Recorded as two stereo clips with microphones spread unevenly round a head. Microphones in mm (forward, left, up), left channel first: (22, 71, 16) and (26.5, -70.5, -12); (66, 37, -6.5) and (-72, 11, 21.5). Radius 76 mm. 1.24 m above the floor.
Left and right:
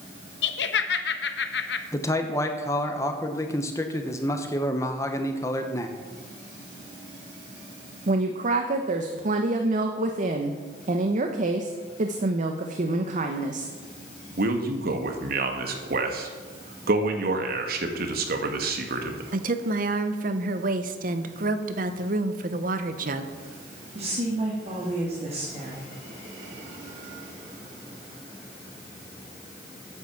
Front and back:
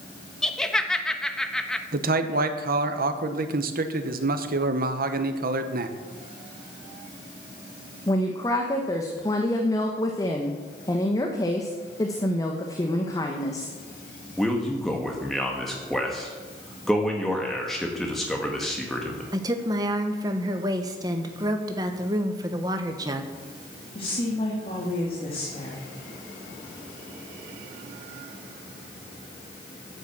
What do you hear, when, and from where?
0.4 s laughter: 95° left, 1.2 m
1.9 s a man speaking: 170° left, 1.2 m
8.1 s a woman speaking: 55° right, 1.1 m
14.4 s a man speaking: 75° right, 2.0 m
19.3 s a woman speaking: 100° right, 1.1 m
23.9 s a woman speaking: 45° right, 2.5 m